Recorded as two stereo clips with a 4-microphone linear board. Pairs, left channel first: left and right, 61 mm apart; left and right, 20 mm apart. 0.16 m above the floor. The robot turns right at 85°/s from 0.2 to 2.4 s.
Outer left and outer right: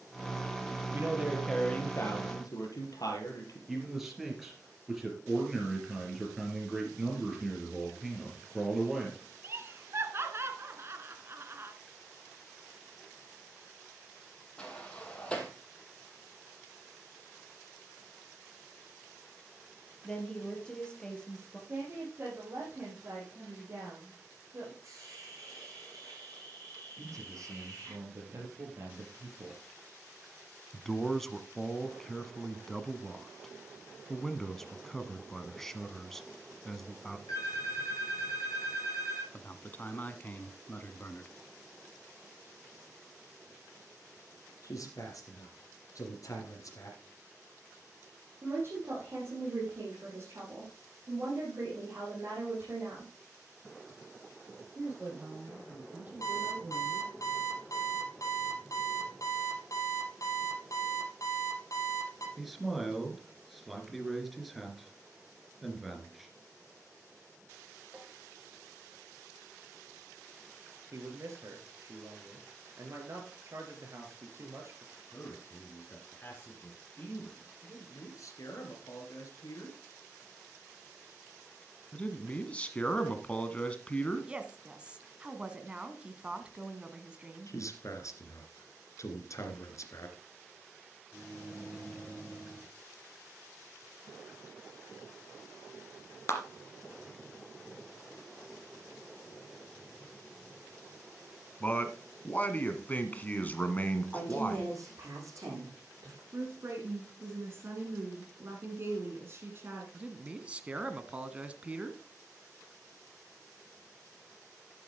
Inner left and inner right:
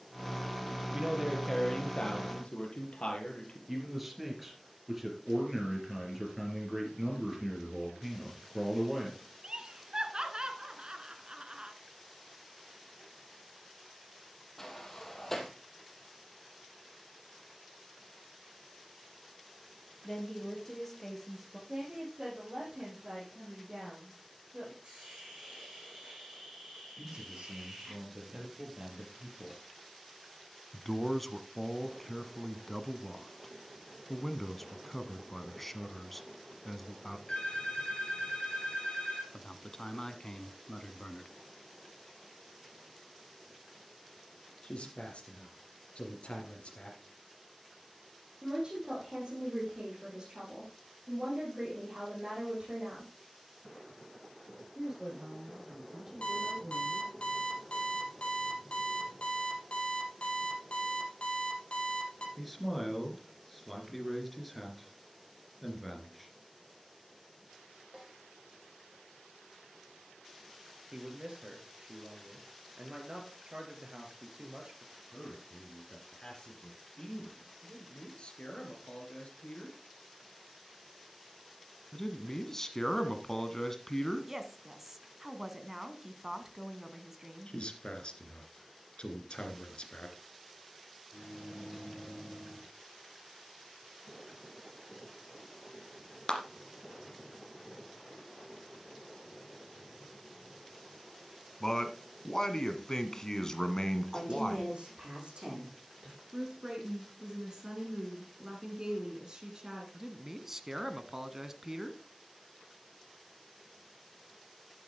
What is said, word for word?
You know they are carrying thousands who are too tired or too... Even the snakes, which at ordinary times are found in great numbers near the volcano, crawled away. Then he lifted his face and spoke. Sandy had said the left-hand side coming down. So into the scene was a pitiful band of people. Doors were all carefully double locked. The windows were covered by their shutters as the out. About the time I came, muttered Bernard. She's fast enough till the tyrant's back. The merchant felt handsomely repaid for his trouble, and wondered greatly how the matter would turn out. Here's what He smiled, slightly raised his hat, and vanished. He would miss her, she wondered, and might not charge at the house be too much for her if he was that passive with feeling. I didn't mean to scare him, apologized Peter. I didn't mean to scare him, apologized Peter. Yes, yes. How was it now, he thought, going over his dream? She's fast enough till the tyrant's back. But why do you think he has remained quiet? Twenty minutes past ten. Ruth Brayton was in a sunny mood, laughing gaily as she chatted. I didn't mean to scare him, apologized Peter.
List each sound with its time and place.
0.9 s a man speaking: 45° right, 3.5 m; by 3.6 s 80° left, 3.5 m
3.7 s a man speaking: 5° right (ahead or behind), 3.5 m
9.4 s laughter: 45° right (ahead or behind), 1.6 m
14.6 s a sliding door: 20° left (ahead or behind), 2.5 m
20.0 s a woman speaking: 15° left (ahead or behind), 3.5 m
21.7 s a woman speaking: 35° right (ahead or behind), 5.5 m
24.8 s a hiss: 60° right (ahead or behind), 7 m
27.0 s a man speaking: 55° right (ahead or behind), 5 m
30.7 s a man speaking: 5° left (ahead or behind), 1.0 m
37.3 s a phone ringing: 80° left, 4.5 m
39.3 s a man speaking: 30° left (ahead or behind), 1.1 m
44.6 s a man speaking: 60° left (ahead or behind), 3 m
48.4 s a woman speaking: 40° right (ahead or behind), 6 m
54.8 s a woman speaking: 30° right (ahead or behind), 7 m
56.2 s an alarm clock: 60° left (ahead or behind), 3.5 m
62.4 s a man speaking: centre (ahead or behind), 2.5 m
67.9 s a snare drum: 15° right (ahead or behind), 8 m
70.9 s a man speaking: 50° right (ahead or behind), 3 m
74.9 s a man speaking: 30° left (ahead or behind), 2.5 m
77.6 s a man speaking: 60° left (ahead or behind), 3.5 m
81.9 s a man speaking: 20° left (ahead or behind), 1.1 m
84.3 s a woman speaking: 20° right (ahead or behind), 1.3 m
87.5 s a man speaking: 55° left (ahead or behind), 2 m
91.1 s a microwave: 5° right (ahead or behind), 3.5 m
96.3 s a clap: 45° left (ahead or behind), 2.5 m
101.6 s a man speaking: 25° left (ahead or behind), 1.4 m
104.1 s a woman speaking: 60° right (ahead or behind), 8 m
106.3 s a woman speaking: 40° right (ahead or behind), 1.9 m
109.9 s a man speaking: 20° right (ahead or behind), 1.1 m